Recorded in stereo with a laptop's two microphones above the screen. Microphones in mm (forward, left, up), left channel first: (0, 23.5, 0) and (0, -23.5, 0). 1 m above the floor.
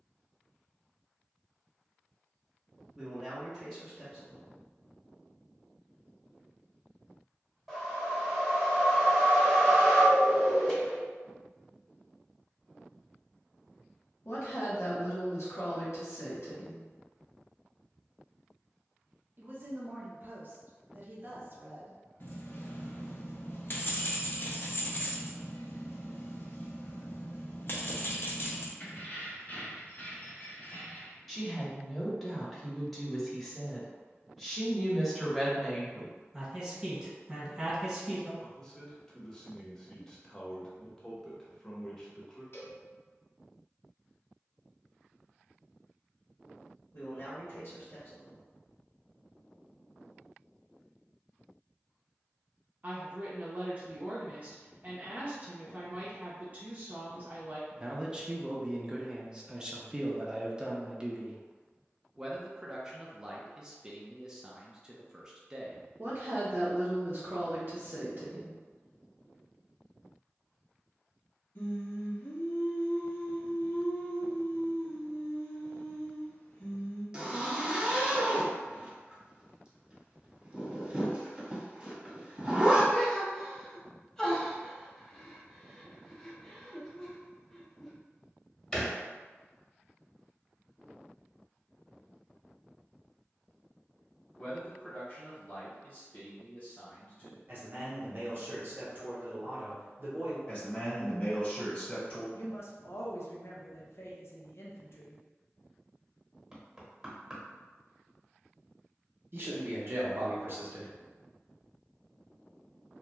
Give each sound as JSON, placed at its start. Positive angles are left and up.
{"t": 3.0, "sound": "a man speaking", "side_deg": -5, "distance_m": 0.8}
{"t": 7.7, "sound": "a whoosh", "side_deg": 0, "distance_m": 1.0}
{"t": 14.2, "sound": "a woman speaking", "side_deg": 70, "distance_m": 1.1}
{"t": 19.4, "sound": "a woman speaking", "side_deg": -45, "distance_m": 0.6}
{"t": 22.2, "sound": "keys jangling", "side_deg": 45, "distance_m": 0.6}
{"t": 28.8, "sound": "keys jangling", "side_deg": 40, "distance_m": 0.5}
{"t": 31.3, "sound": "a woman speaking", "side_deg": 0, "distance_m": 1.1}
{"t": 36.3, "sound": "a man speaking", "side_deg": -10, "distance_m": 1.4}
{"t": 38.4, "sound": "a man speaking", "side_deg": 10, "distance_m": 0.9}
{"t": 42.5, "sound": "a cowbell", "side_deg": 55, "distance_m": 1.2}
{"t": 46.9, "sound": "a man speaking", "side_deg": 45, "distance_m": 1.1}
{"t": 52.8, "sound": "a woman speaking", "side_deg": -40, "distance_m": 0.7}
{"t": 57.7, "sound": "a man speaking", "side_deg": -20, "distance_m": 0.6}
{"t": 62.2, "sound": "a man speaking", "side_deg": -15, "distance_m": 0.6}
{"t": 66.0, "sound": "a woman speaking", "side_deg": -45, "distance_m": 0.6}
{"t": 71.5, "sound": "singing", "side_deg": 40, "distance_m": 0.8}
{"t": 77.1, "sound": "a zipper", "side_deg": -20, "distance_m": 1.3}
{"t": 82.9, "sound": "a gasp", "side_deg": 10, "distance_m": 0.6}
{"t": 88.7, "sound": "a thud", "side_deg": 10, "distance_m": 1.1}
{"t": 94.4, "sound": "a man speaking", "side_deg": 40, "distance_m": 1.2}
{"t": 97.5, "sound": "a man speaking", "side_deg": -40, "distance_m": 0.9}
{"t": 100.5, "sound": "a man speaking", "side_deg": 25, "distance_m": 1.3}
{"t": 102.3, "sound": "a woman speaking", "side_deg": 60, "distance_m": 0.6}
{"t": 106.5, "sound": "knocking", "side_deg": -20, "distance_m": 1.1}
{"t": 109.3, "sound": "a man speaking", "side_deg": -50, "distance_m": 0.7}